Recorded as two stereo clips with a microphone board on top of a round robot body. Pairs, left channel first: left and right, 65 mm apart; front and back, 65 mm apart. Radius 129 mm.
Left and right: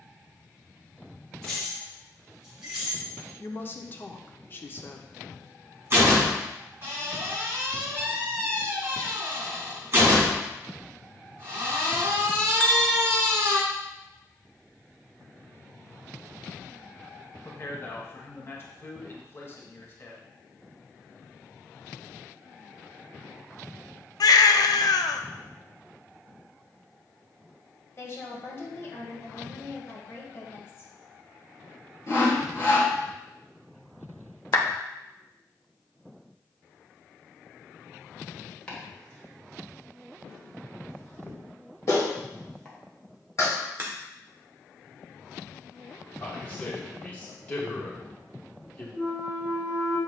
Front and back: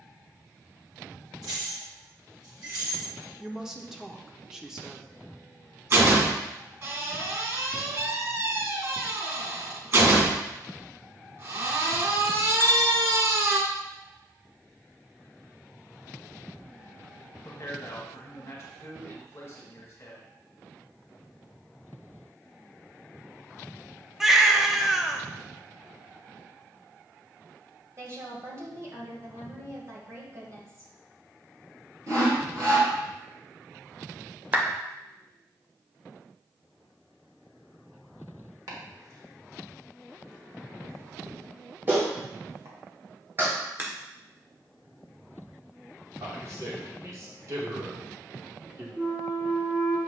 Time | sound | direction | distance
1.4 | keys jangling | 170° left | 2 m
3.4 | a woman speaking | 105° left | 1.0 m
5.9 | a door slam | 140° right | 2.5 m
12.6 | a bell | 25° left | 0.7 m
17.4 | a man speaking | 45° left | 1.6 m
24.2 | a baby crying | 95° left | 0.5 m
28.0 | a woman speaking | 140° left | 2 m
32.1 | sawing | 135° left | 2.5 m
34.5 | a clap | 120° left | 1.0 m
38.7 | chopping | 160° left | 2.5 m
41.9 | a clap | 130° left | 2.5 m
43.8 | a crack | 135° right | 1.5 m
46.2 | a man speaking | 155° left | 2 m
49.0 | a flute | 125° left | 3 m